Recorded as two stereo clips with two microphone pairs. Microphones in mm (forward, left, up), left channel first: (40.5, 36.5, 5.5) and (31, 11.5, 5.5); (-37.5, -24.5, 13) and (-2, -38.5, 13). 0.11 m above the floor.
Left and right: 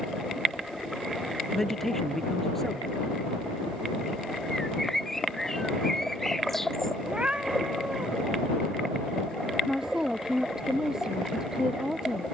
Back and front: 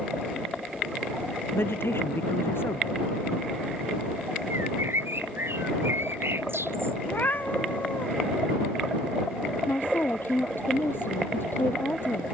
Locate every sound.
1.5 s a man speaking: 145° left
4.5 s a bird: 10° right
7.0 s a cat meowing: 160° right
9.7 s a woman speaking: straight behind